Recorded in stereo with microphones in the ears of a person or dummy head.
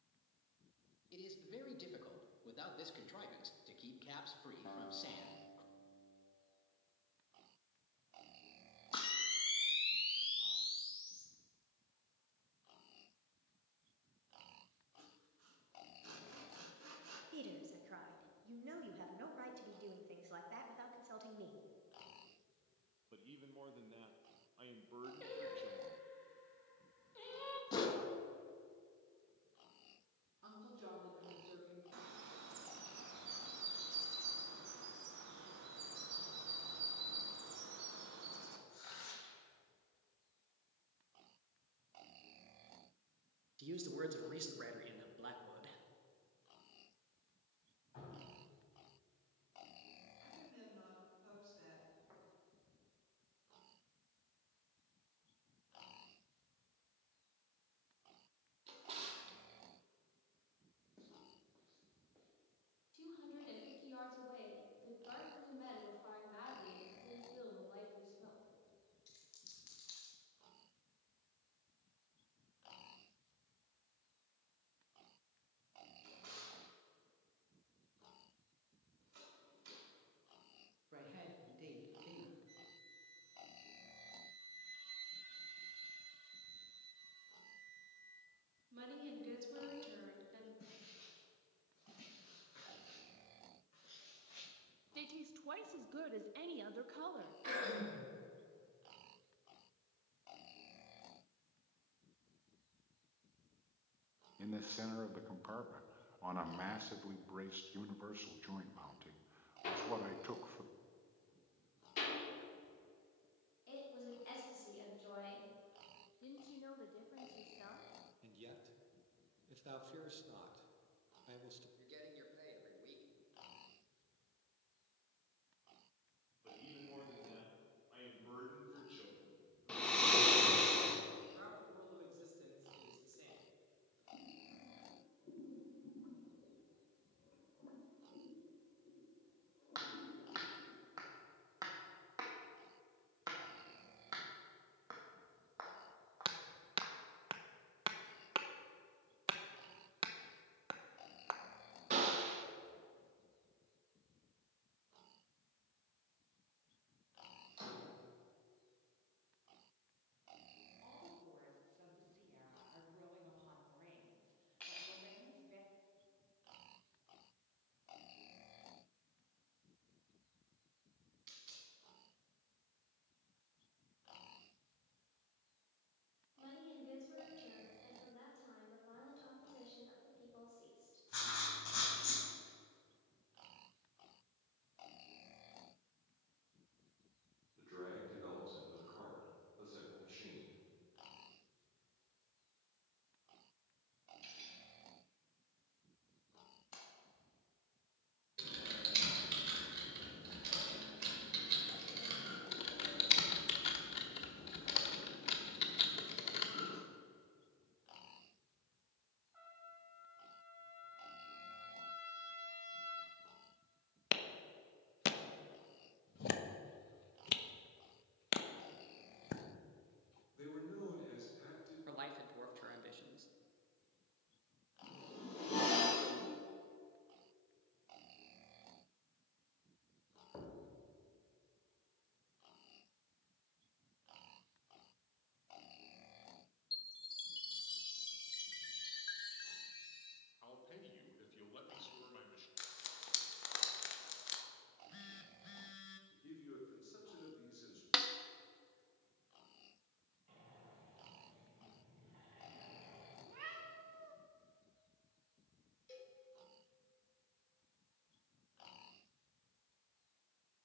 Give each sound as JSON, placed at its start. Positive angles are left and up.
{"t": 1.1, "sound": "a man speaking", "side_deg": 30, "distance_m": 1.2}
{"t": 4.7, "sound": "a guitar", "side_deg": 40, "distance_m": 1.0}
{"t": 8.9, "sound": "a camera shutter", "side_deg": 25, "distance_m": 1.0}
{"t": 15.0, "sound": "sawing", "side_deg": -80, "distance_m": 1.3}
{"t": 17.3, "sound": "a woman speaking", "side_deg": -60, "distance_m": 0.9}
{"t": 23.1, "sound": "a man speaking", "side_deg": -35, "distance_m": 0.5}
{"t": 25.2, "sound": "singing", "side_deg": 10, "distance_m": 1.5}
{"t": 27.7, "sound": "a whoosh", "side_deg": 25, "distance_m": 1.2}
{"t": 30.4, "sound": "a woman speaking", "side_deg": -65, "distance_m": 3.0}
{"t": 31.9, "sound": "a bird", "side_deg": -65, "distance_m": 0.9}
{"t": 38.7, "sound": "tearing paper", "side_deg": 70, "distance_m": 2.5}
{"t": 43.6, "sound": "a man speaking", "side_deg": -55, "distance_m": 0.8}
{"t": 47.9, "sound": "dripping", "side_deg": 45, "distance_m": 4.5}
{"t": 50.2, "sound": "a woman speaking", "side_deg": -75, "distance_m": 2.5}
{"t": 52.1, "sound": "tapping", "side_deg": -15, "distance_m": 3.5}
{"t": 58.7, "sound": "a drawer", "side_deg": -35, "distance_m": 1.0}
{"t": 61.0, "sound": "footsteps", "side_deg": -5, "distance_m": 4.5}
{"t": 62.9, "sound": "a woman speaking", "side_deg": 75, "distance_m": 3.5}
{"t": 69.1, "sound": "a dropped coin", "side_deg": 60, "distance_m": 1.8}
{"t": 76.0, "sound": "a drawer", "side_deg": -65, "distance_m": 2.5}
{"t": 80.9, "sound": "a man speaking", "side_deg": -50, "distance_m": 1.4}
{"t": 82.5, "sound": "a flute", "side_deg": -30, "distance_m": 0.7}
{"t": 88.7, "sound": "a woman speaking", "side_deg": -50, "distance_m": 2.5}
{"t": 90.6, "sound": "footsteps", "side_deg": 55, "distance_m": 4.5}
{"t": 95.0, "sound": "a woman speaking", "side_deg": -60, "distance_m": 0.5}
{"t": 97.4, "sound": "throat clearing", "side_deg": -35, "distance_m": 4.5}
{"t": 104.4, "sound": "a man speaking", "side_deg": -10, "distance_m": 0.6}
{"t": 109.6, "sound": "hammering", "side_deg": 45, "distance_m": 3.0}
{"t": 113.7, "sound": "a woman speaking", "side_deg": 50, "distance_m": 3.5}
{"t": 116.2, "sound": "a woman speaking", "side_deg": 70, "distance_m": 0.8}
{"t": 118.2, "sound": "a man speaking", "side_deg": -35, "distance_m": 0.9}
{"t": 121.8, "sound": "a man speaking", "side_deg": -65, "distance_m": 1.4}
{"t": 126.4, "sound": "a man speaking", "side_deg": -5, "distance_m": 3.5}
{"t": 129.7, "sound": "snoring", "side_deg": 5, "distance_m": 1.2}
{"t": 131.3, "sound": "a man speaking", "side_deg": -75, "distance_m": 2.5}
{"t": 134.1, "sound": "boiling", "side_deg": 40, "distance_m": 2.5}
{"t": 139.8, "sound": "hammering", "side_deg": -15, "distance_m": 1.8}
{"t": 146.2, "sound": "hammering", "side_deg": -20, "distance_m": 0.5}
{"t": 151.9, "sound": "a gunshot", "side_deg": -35, "distance_m": 0.8}
{"t": 157.6, "sound": "a door slam", "side_deg": -30, "distance_m": 3.0}
{"t": 160.8, "sound": "a woman speaking", "side_deg": -40, "distance_m": 3.0}
{"t": 164.6, "sound": "cutlery clinking", "side_deg": 5, "distance_m": 2.0}
{"t": 171.3, "sound": "a dropped coin", "side_deg": -45, "distance_m": 1.4}
{"t": 176.4, "sound": "a woman speaking", "side_deg": 40, "distance_m": 3.5}
{"t": 181.1, "sound": "writing", "side_deg": 70, "distance_m": 3.5}
{"t": 187.6, "sound": "a man speaking", "side_deg": -40, "distance_m": 2.5}
{"t": 194.2, "sound": "cutlery clinking", "side_deg": -35, "distance_m": 4.0}
{"t": 196.7, "sound": "a splash", "side_deg": 40, "distance_m": 1.6}
{"t": 198.4, "sound": "typing on a keyboard", "side_deg": -50, "distance_m": 3.5}
{"t": 202.5, "sound": "typing on a keyboard", "side_deg": 35, "distance_m": 0.8}
{"t": 209.3, "sound": "a trumpet", "side_deg": -10, "distance_m": 2.5}
{"t": 214.1, "sound": "a clap", "side_deg": 60, "distance_m": 0.7}
{"t": 220.3, "sound": "a man speaking", "side_deg": 85, "distance_m": 3.0}
{"t": 221.9, "sound": "a man speaking", "side_deg": -45, "distance_m": 0.9}
{"t": 224.8, "sound": "a zipper", "side_deg": 40, "distance_m": 3.5}
{"t": 230.3, "sound": "a thud", "side_deg": 15, "distance_m": 1.8}
{"t": 236.7, "sound": "a chime", "side_deg": 20, "distance_m": 0.6}
{"t": 240.4, "sound": "a man speaking", "side_deg": 35, "distance_m": 1.5}
{"t": 242.6, "sound": "frying", "side_deg": 60, "distance_m": 1.1}
{"t": 244.6, "sound": "a phone buzzing", "side_deg": 60, "distance_m": 0.8}
{"t": 246.1, "sound": "a man speaking", "side_deg": 65, "distance_m": 2.5}
{"t": 247.9, "sound": "a snare drum", "side_deg": -5, "distance_m": 0.6}
{"t": 250.3, "sound": "breathing", "side_deg": -40, "distance_m": 1.7}
{"t": 253.3, "sound": "a cat meowing", "side_deg": -50, "distance_m": 0.8}
{"t": 255.9, "sound": "a cowbell", "side_deg": 15, "distance_m": 4.0}